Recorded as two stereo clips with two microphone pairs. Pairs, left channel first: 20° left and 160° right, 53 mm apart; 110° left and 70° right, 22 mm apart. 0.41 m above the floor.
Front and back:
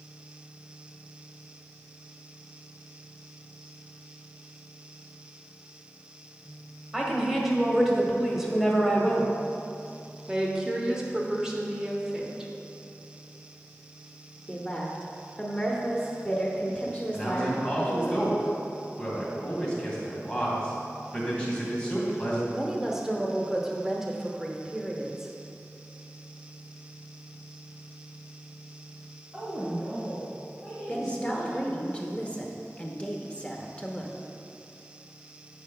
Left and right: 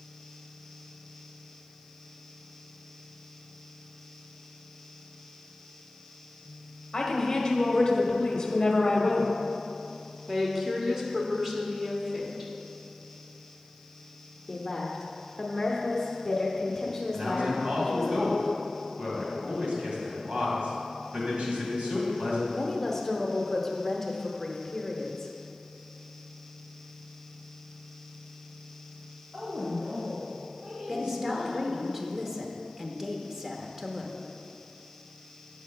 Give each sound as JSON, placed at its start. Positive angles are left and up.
{"t": 6.9, "sound": "a woman speaking", "azimuth_deg": 115, "distance_m": 1.2}
{"t": 10.3, "sound": "a woman speaking", "azimuth_deg": -95, "distance_m": 1.4}
{"t": 14.5, "sound": "a woman speaking", "azimuth_deg": 55, "distance_m": 1.0}
{"t": 17.1, "sound": "a man speaking", "azimuth_deg": -50, "distance_m": 3.0}
{"t": 22.5, "sound": "a woman speaking", "azimuth_deg": 140, "distance_m": 1.0}
{"t": 29.3, "sound": "a woman speaking", "azimuth_deg": -75, "distance_m": 2.0}
{"t": 30.9, "sound": "a woman speaking", "azimuth_deg": -15, "distance_m": 0.9}